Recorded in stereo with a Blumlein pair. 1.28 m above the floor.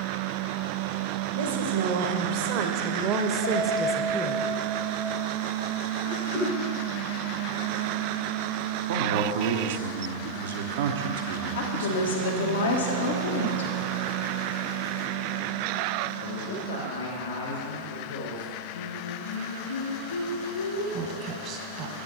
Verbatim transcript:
Missus Noah and her sons have long since disappeared. What believe us because your conscience is Elizabeth Eliza opened it.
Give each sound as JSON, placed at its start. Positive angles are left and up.
{"t": 1.3, "sound": "a woman speaking", "azimuth_deg": -65, "distance_m": 1.5}
{"t": 3.4, "sound": "a piano", "azimuth_deg": 65, "distance_m": 2.0}
{"t": 6.0, "sound": "throat clearing", "azimuth_deg": 65, "distance_m": 2.5}
{"t": 8.9, "sound": "a man speaking", "azimuth_deg": -60, "distance_m": 0.9}
{"t": 11.6, "sound": "a woman speaking", "azimuth_deg": 65, "distance_m": 1.2}
{"t": 16.2, "sound": "a man speaking", "azimuth_deg": 65, "distance_m": 1.9}
{"t": 18.7, "sound": "singing", "azimuth_deg": 65, "distance_m": 3.0}
{"t": 20.9, "sound": "a woman speaking", "azimuth_deg": -35, "distance_m": 1.2}